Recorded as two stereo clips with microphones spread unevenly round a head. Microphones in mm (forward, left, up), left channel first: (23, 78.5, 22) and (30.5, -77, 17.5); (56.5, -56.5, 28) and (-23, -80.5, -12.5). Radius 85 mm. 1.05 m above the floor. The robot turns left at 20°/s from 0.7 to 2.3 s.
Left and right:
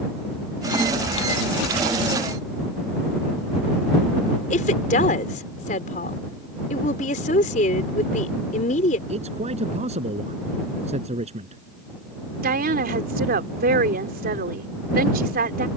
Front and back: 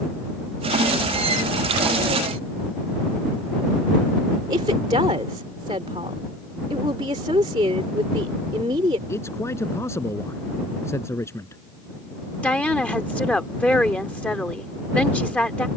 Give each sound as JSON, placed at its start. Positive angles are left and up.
{"t": 4.5, "sound": "a woman speaking", "azimuth_deg": 140}
{"t": 9.1, "sound": "a man speaking", "azimuth_deg": -40}
{"t": 12.4, "sound": "a woman speaking", "azimuth_deg": -60}